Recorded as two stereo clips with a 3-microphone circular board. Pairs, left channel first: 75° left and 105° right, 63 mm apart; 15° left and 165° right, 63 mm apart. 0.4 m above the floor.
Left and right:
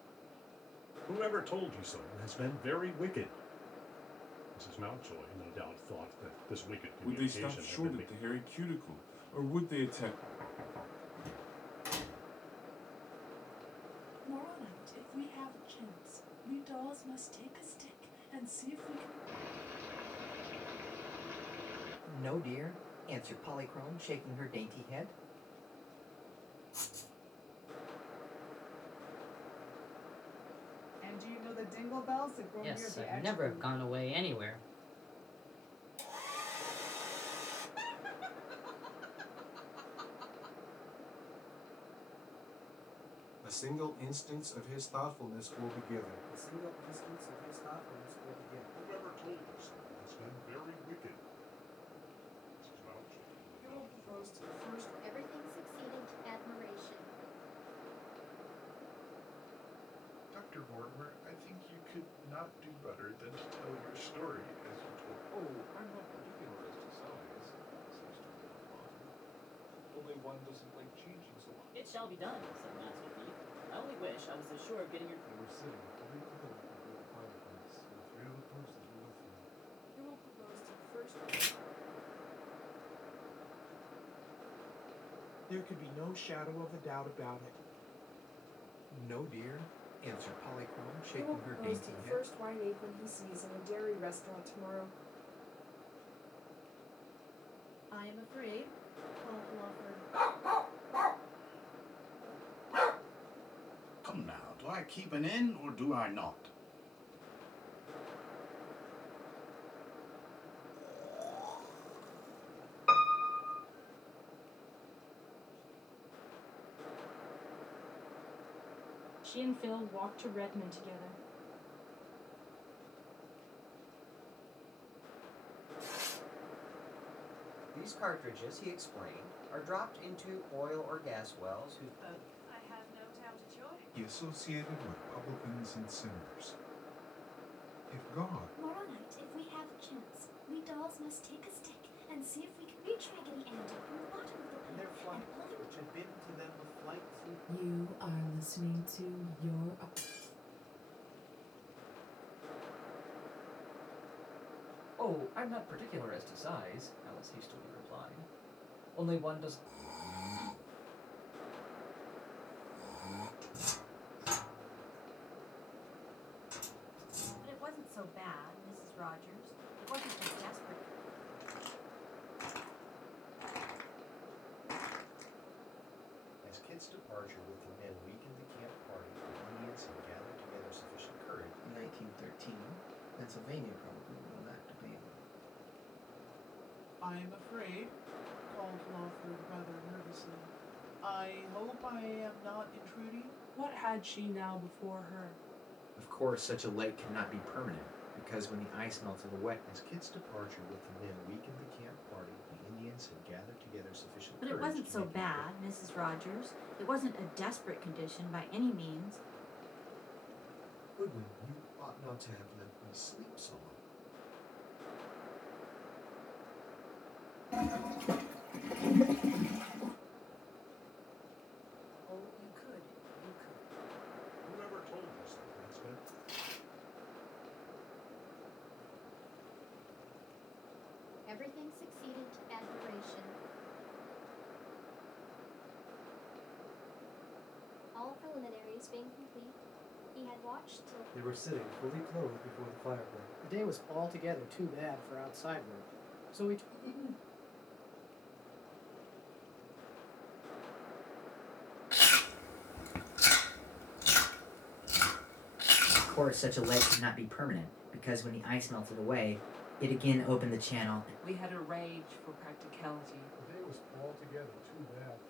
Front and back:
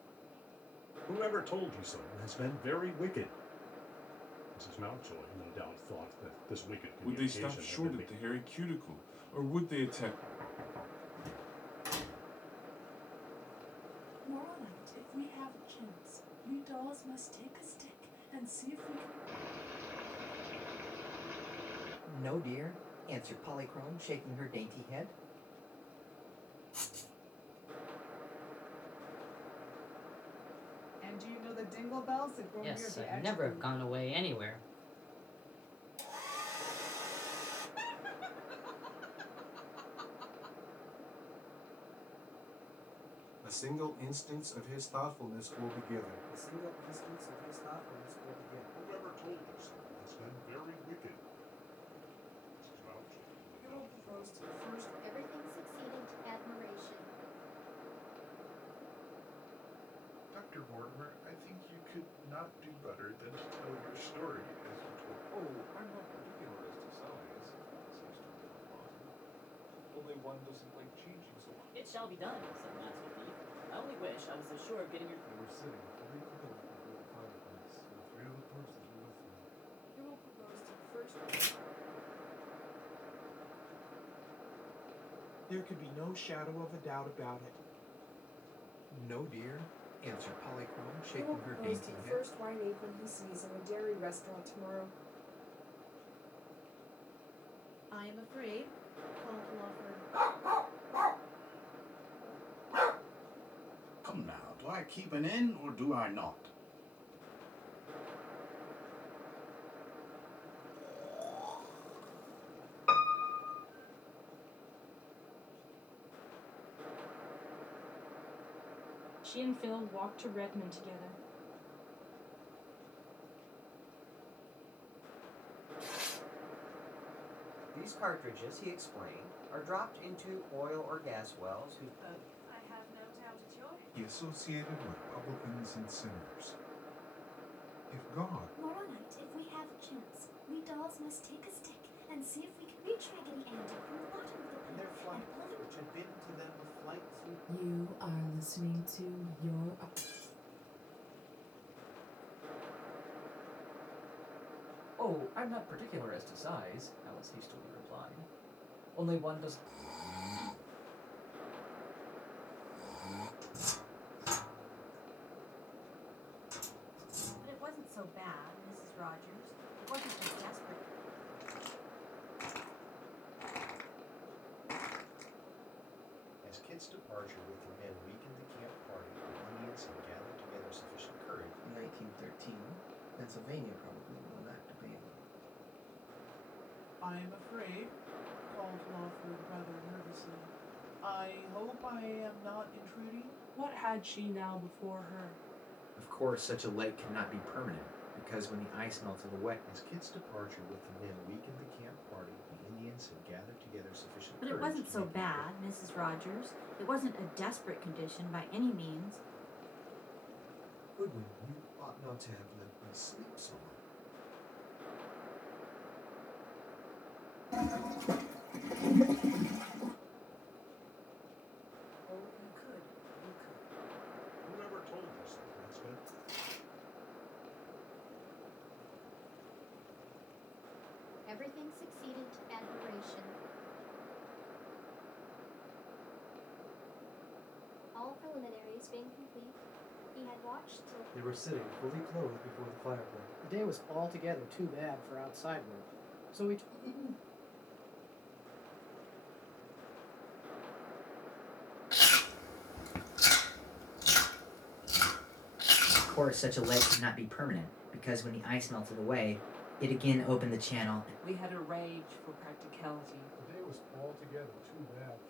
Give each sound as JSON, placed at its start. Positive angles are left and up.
{"t": 1.1, "sound": "a man speaking", "azimuth_deg": -10, "distance_m": 0.8}
{"t": 7.0, "sound": "a man speaking", "azimuth_deg": 80, "distance_m": 0.9}
{"t": 10.2, "sound": "knocking", "azimuth_deg": -155, "distance_m": 1.9}
{"t": 14.2, "sound": "a woman speaking", "azimuth_deg": -175, "distance_m": 2.5}
{"t": 19.3, "sound": "boiling", "azimuth_deg": -135, "distance_m": 0.9}
{"t": 22.1, "sound": "a man speaking", "azimuth_deg": -175, "distance_m": 1.5}
{"t": 26.7, "sound": "writing", "azimuth_deg": 85, "distance_m": 1.1}
{"t": 31.0, "sound": "a woman speaking", "azimuth_deg": 75, "distance_m": 1.1}
{"t": 32.6, "sound": "a man speaking", "azimuth_deg": -45, "distance_m": 1.0}
{"t": 36.0, "sound": "a hair dryer", "azimuth_deg": -150, "distance_m": 1.5}
{"t": 37.8, "sound": "laughter", "azimuth_deg": 20, "distance_m": 1.1}
{"t": 43.4, "sound": "a man speaking", "azimuth_deg": 180, "distance_m": 1.2}
{"t": 46.3, "sound": "a man speaking", "azimuth_deg": -150, "distance_m": 1.9}
{"t": 48.8, "sound": "a man speaking", "azimuth_deg": -150, "distance_m": 1.8}
{"t": 53.6, "sound": "a woman speaking", "azimuth_deg": 165, "distance_m": 2.5}
{"t": 55.0, "sound": "a woman speaking", "azimuth_deg": -175, "distance_m": 1.2}
{"t": 60.3, "sound": "a man speaking", "azimuth_deg": 170, "distance_m": 2.0}
{"t": 65.3, "sound": "a man speaking", "azimuth_deg": -165, "distance_m": 1.9}
{"t": 71.7, "sound": "a man speaking", "azimuth_deg": -160, "distance_m": 1.7}
{"t": 75.3, "sound": "a man speaking", "azimuth_deg": 170, "distance_m": 2.5}
{"t": 80.0, "sound": "a woman speaking", "azimuth_deg": -5, "distance_m": 1.4}
{"t": 81.3, "sound": "chopping", "azimuth_deg": 175, "distance_m": 2.0}
{"t": 85.5, "sound": "a man speaking", "azimuth_deg": 40, "distance_m": 0.9}
{"t": 88.9, "sound": "a man speaking", "azimuth_deg": 50, "distance_m": 0.9}
{"t": 91.2, "sound": "a woman speaking", "azimuth_deg": -160, "distance_m": 2.0}
{"t": 97.9, "sound": "a woman speaking", "azimuth_deg": 115, "distance_m": 1.5}
{"t": 100.1, "sound": "a dog barking", "azimuth_deg": 160, "distance_m": 1.0}
{"t": 104.0, "sound": "a man speaking", "azimuth_deg": 165, "distance_m": 1.3}
{"t": 110.7, "sound": "snoring", "azimuth_deg": 75, "distance_m": 0.6}
{"t": 112.9, "sound": "a piano", "azimuth_deg": 25, "distance_m": 1.1}
{"t": 119.2, "sound": "a woman speaking", "azimuth_deg": -145, "distance_m": 1.1}
{"t": 125.8, "sound": "tearing paper", "azimuth_deg": -110, "distance_m": 0.6}
{"t": 127.7, "sound": "a man speaking", "azimuth_deg": 175, "distance_m": 2.5}
{"t": 132.0, "sound": "a woman speaking", "azimuth_deg": 165, "distance_m": 2.0}
{"t": 133.9, "sound": "a man speaking", "azimuth_deg": 165, "distance_m": 2.0}
{"t": 138.6, "sound": "a woman speaking", "azimuth_deg": -175, "distance_m": 2.5}
{"t": 144.7, "sound": "a man speaking", "azimuth_deg": -160, "distance_m": 1.8}
{"t": 147.5, "sound": "a woman speaking", "azimuth_deg": -150, "distance_m": 1.9}
{"t": 150.0, "sound": "dishes clattering", "azimuth_deg": 155, "distance_m": 1.4}
{"t": 155.0, "sound": "a man speaking", "azimuth_deg": -170, "distance_m": 2.0}
{"t": 159.7, "sound": "snoring", "azimuth_deg": -95, "distance_m": 0.6}
{"t": 163.4, "sound": "a cupboard door", "azimuth_deg": -170, "distance_m": 1.9}
{"t": 167.4, "sound": "a woman speaking", "azimuth_deg": -170, "distance_m": 2.0}
{"t": 169.9, "sound": "a pop", "azimuth_deg": -160, "distance_m": 1.9}
{"t": 171.4, "sound": "a crack", "azimuth_deg": 50, "distance_m": 1.1}
{"t": 176.4, "sound": "a man speaking", "azimuth_deg": 75, "distance_m": 1.7}
{"t": 181.6, "sound": "a man speaking", "azimuth_deg": 160, "distance_m": 1.9}
{"t": 187.0, "sound": "a woman speaking", "azimuth_deg": 165, "distance_m": 2.0}
{"t": 193.6, "sound": "a woman speaking", "azimuth_deg": -170, "distance_m": 0.7}
{"t": 196.0, "sound": "a man speaking", "azimuth_deg": -165, "distance_m": 0.8}
{"t": 199.7, "sound": "a man speaking", "azimuth_deg": 165, "distance_m": 1.8}
{"t": 204.4, "sound": "a woman speaking", "azimuth_deg": 20, "distance_m": 0.8}
{"t": 211.0, "sound": "a man speaking", "azimuth_deg": -170, "distance_m": 2.0}
{"t": 217.5, "sound": "a toilet flushing", "azimuth_deg": -170, "distance_m": 1.4}
{"t": 222.1, "sound": "a woman speaking", "azimuth_deg": 165, "distance_m": 2.0}
{"t": 224.5, "sound": "a man speaking", "azimuth_deg": 20, "distance_m": 1.1}
{"t": 226.1, "sound": "a dropped coin", "azimuth_deg": 180, "distance_m": 1.6}
{"t": 231.3, "sound": "a woman speaking", "azimuth_deg": 135, "distance_m": 0.8}
{"t": 237.9, "sound": "a woman speaking", "azimuth_deg": -20, "distance_m": 0.9}
{"t": 241.1, "sound": "a man speaking", "azimuth_deg": -120, "distance_m": 1.6}
{"t": 243.4, "sound": "a man speaking", "azimuth_deg": 170, "distance_m": 0.9}
{"t": 246.7, "sound": "a giggle", "azimuth_deg": 35, "distance_m": 0.9}
{"t": 251.9, "sound": "chewing", "azimuth_deg": 30, "distance_m": 0.6}
{"t": 256.0, "sound": "a man speaking", "azimuth_deg": 55, "distance_m": 1.1}
{"t": 261.2, "sound": "a woman speaking", "azimuth_deg": 165, "distance_m": 1.4}
{"t": 263.4, "sound": "a man speaking", "azimuth_deg": 145, "distance_m": 1.7}